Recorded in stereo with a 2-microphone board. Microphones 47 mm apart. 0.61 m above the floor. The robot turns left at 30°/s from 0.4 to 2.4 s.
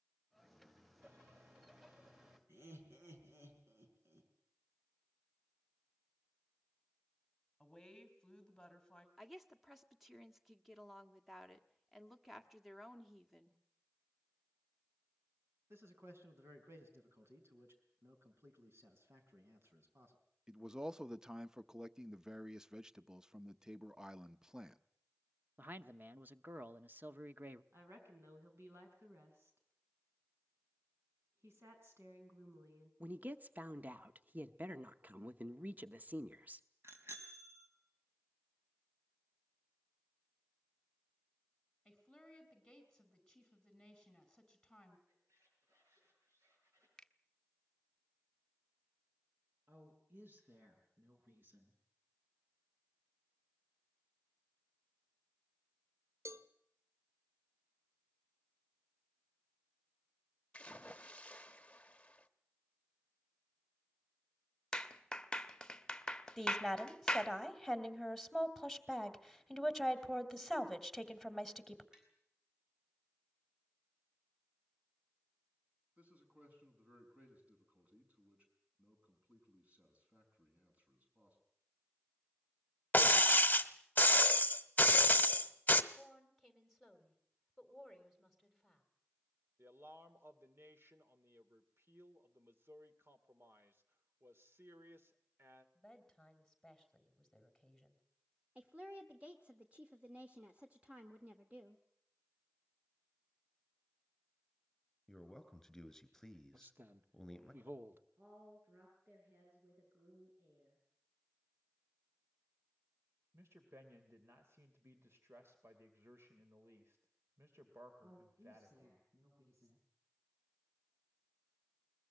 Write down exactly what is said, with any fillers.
I guess the Presbyterians could get along without it and look after their own heathen. This is a question of the very greatest difficulty, to which no completely satisfactory answer is possible. It was also the time for collecting the various vegetables from the Tabor Island plant. Behind the man was a girl in a silvery gray. I reckon, though, he'll be like the rest. He sat staring gloomily. And when he gets found out, he had better not come within reach of the seniors. A flurry at the gates of the chief of the nation at such a time. Oh, is there no reason? These, madam, said I, handing her a small plush bag, into which I had poured the salvage taken from my sticky... This is a question of the very greatest difficulty, to which no completely satisfactory answer is possible. The horn came in slowly, but warriors mustered fast. The alarm of the nation on the repeal of the Missouri Compromise was serious. At bedtime especially was their occasion. A flurry at the gates of the chief of the nation at such a time would never do. You are welcome to do as you please. Stand. Only it might... Behold. All dropped their heads with a gloomy air. Mister Benyon did not seem to be distressed by the exertion in the least. Mister Barker oh, emphatically. No reason.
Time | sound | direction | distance
1.0 | a microwave | 120° right | 2.5 m
2.5 | laughter | 65° right (ahead or behind) | 6 m
7.6 | a woman speaking | 10° left (ahead or behind) | 3.5 m
9.2 | a woman speaking | 5° right (ahead or behind) | 1.6 m
15.7 | a man speaking | 65° right (ahead or behind) | 4.5 m
20.5 | a man speaking | 15° right (ahead or behind) | 0.6 m
25.6 | a man speaking | 40° right (ahead or behind) | 0.8 m
27.7 | a woman speaking | 60° right (ahead or behind) | 6 m
33.0 | a woman speaking | 35° right (ahead or behind) | 0.9 m
36.8 | a bicycle bell | 65° right (ahead or behind) | 3.5 m
41.9 | a woman speaking | centre (ahead or behind) | 5.5 m
45.1 | a squeak | 80° right | 8 m
47.0 | a finger snap | 15° left (ahead or behind) | 0.9 m
49.7 | a woman speaking | 45° right (ahead or behind) | 6.5 m
56.2 | a cowbell | 75° right (ahead or behind) | 0.9 m
60.5 | a splash | 25° left (ahead or behind) | 1.0 m
64.7 | a clap | 15° left (ahead or behind) | 1.1 m
66.4 | a woman speaking | centre (ahead or behind) | 2.5 m
71.9 | tapping | 15° right (ahead or behind) | 6 m
76.0 | a man speaking | 35° right (ahead or behind) | 6.5 m
82.9 | breaking glass | 35° left (ahead or behind) | 1.0 m
85.9 | a woman speaking | 5° right (ahead or behind) | 4 m
89.6 | a man speaking | 55° right (ahead or behind) | 2 m
95.8 | a woman speaking | 5° left (ahead or behind) | 4 m
98.5 | a woman speaking | 25° right (ahead or behind) | 1.3 m
105.1 | a man speaking | 5° left (ahead or behind) | 3 m
106.5 | a man speaking | 45° right (ahead or behind) | 1.5 m
108.2 | a woman speaking | 50° right (ahead or behind) | 8.5 m
113.3 | a man speaking | 65° right (ahead or behind) | 2.5 m
118.0 | a woman speaking | 80° right | 8.5 m